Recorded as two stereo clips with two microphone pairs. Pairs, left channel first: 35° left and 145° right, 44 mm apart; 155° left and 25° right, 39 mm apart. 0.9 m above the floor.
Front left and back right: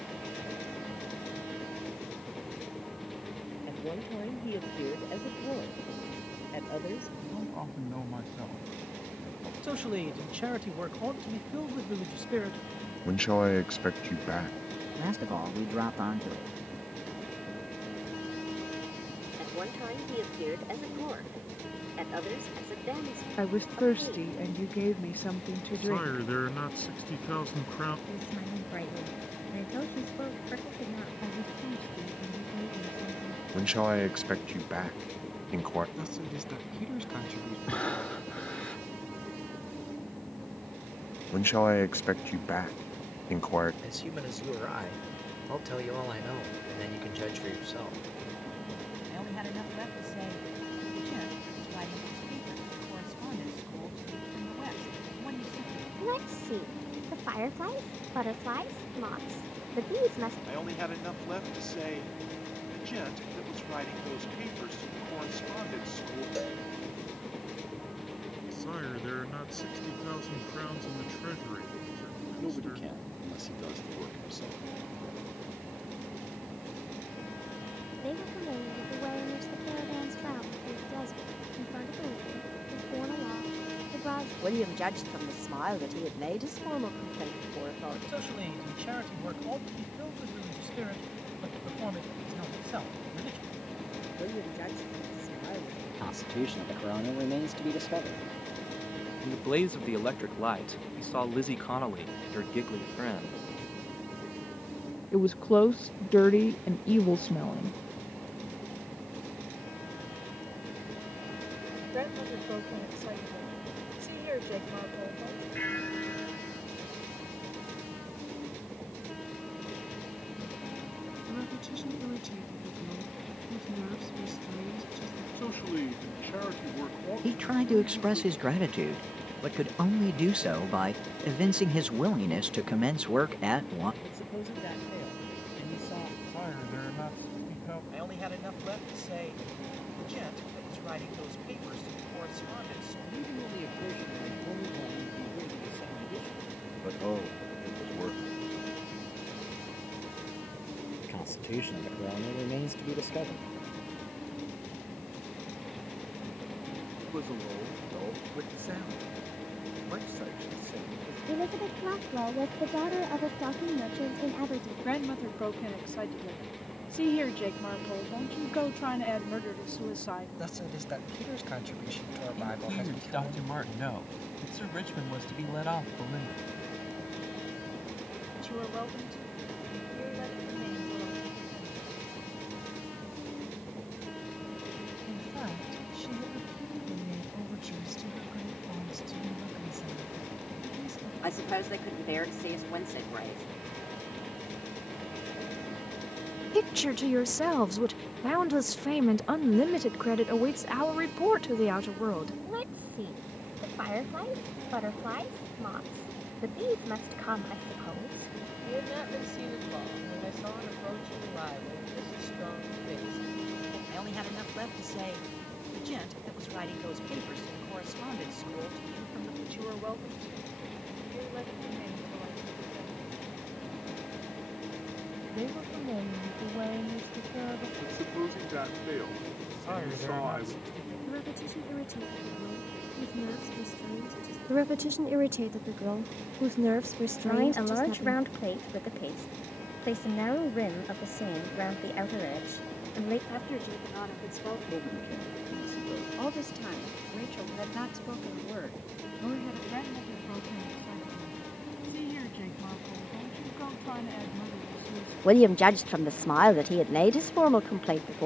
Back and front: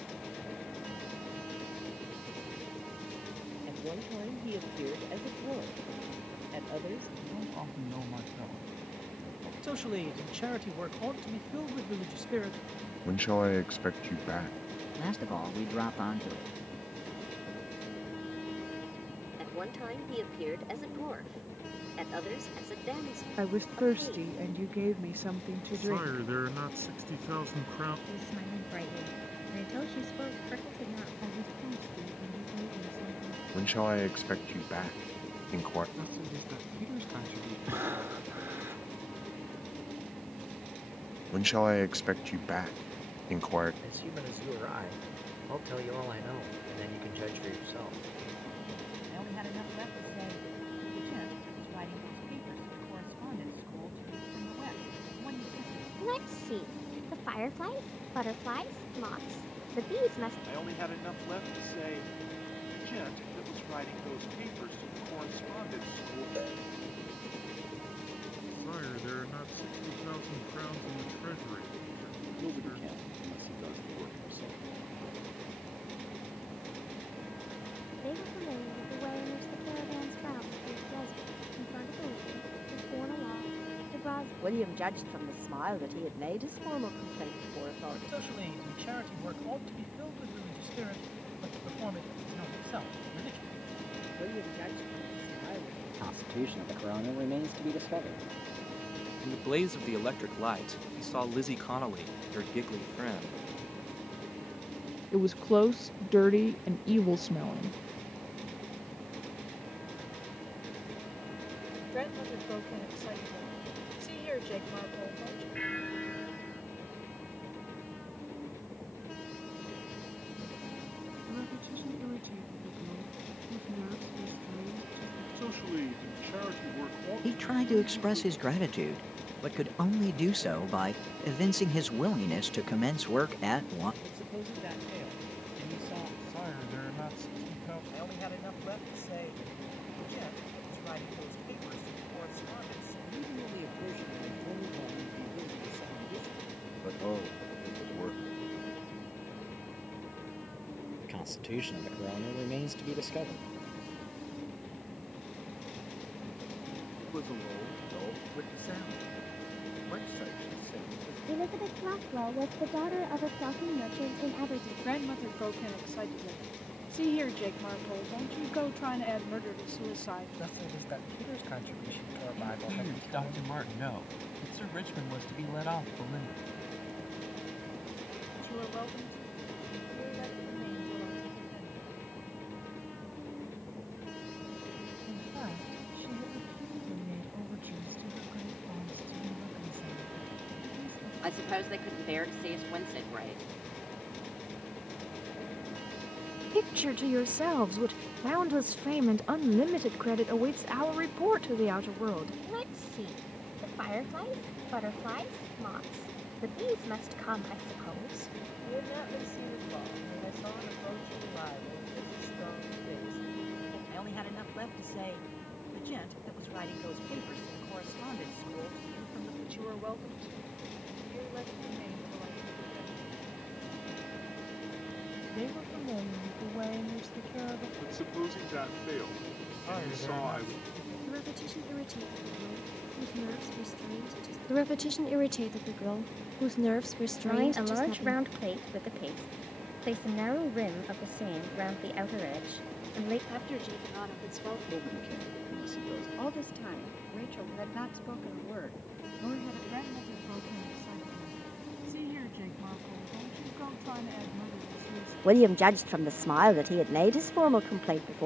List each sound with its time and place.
3.7 s a woman speaking: 5° left
7.2 s a man speaking: 55° right
9.6 s a man speaking: 90° right
13.1 s a man speaking: 105° left
15.0 s a man speaking: 145° right
19.4 s a woman speaking: 105° right
23.4 s a woman speaking: 5° right
25.8 s a man speaking: 20° right
28.1 s a woman speaking: 70° left
31.2 s a woman speaking: 20° right
33.5 s a man speaking: 155° left
36.0 s a man speaking: 75° right
37.7 s breathing: 25° right
41.3 s a man speaking: 55° left
43.8 s a man speaking: 60° right
49.1 s a man speaking: 70° right
56.0 s a woman speaking: 135° right
60.5 s a man speaking: 110° left
66.3 s a cowbell: 60° right
68.5 s a man speaking: 115° left
72.4 s a man speaking: 60° right
78.0 s a woman speaking: 115° left
84.4 s a woman speaking: 70° right
88.1 s a man speaking: 80° right
94.2 s a woman speaking: 25° left
95.9 s a man speaking: 55° right
99.2 s a man speaking: 80° left
105.1 s a woman speaking: 65° left
111.9 s a woman speaking: 135° right
115.5 s a bell: 85° left
121.3 s a woman speaking: 65° right
125.3 s a man speaking: straight ahead
127.2 s a man speaking: 125° right
134.0 s a man speaking: 40° left
136.2 s a man speaking: 85° left
137.9 s a man speaking: 145° left
143.1 s a man speaking: 20° right
146.8 s a man speaking: 120° left
151.0 s a man speaking: 60° left
157.0 s a man speaking: 175° right
161.3 s a woman speaking: 80° right
164.8 s a woman speaking: 95° left
170.4 s a man speaking: 115° left
172.4 s a man speaking: 100° left
178.3 s a woman speaking: 145° left
185.1 s a woman speaking: 65° right
191.2 s a woman speaking: 25° left
196.5 s a woman speaking: 55° right
202.4 s a woman speaking: 95° right
208.7 s a woman speaking: 145° left
213.9 s a man speaking: 140° left
219.4 s a woman speaking: 85° right
225.3 s a woman speaking: 110° right
227.8 s a man speaking: 125° right
229.5 s a man speaking: 125° left
231.1 s a woman speaking: 55° left
234.5 s a woman speaking: 130° right
237.2 s a woman speaking: 25° left
243.3 s a woman speaking: 45° left
244.7 s a man speaking: 40° left
246.2 s a woman speaking: 110° left
249.7 s a woman speaking: 15° right
255.2 s a woman speaking: 20° right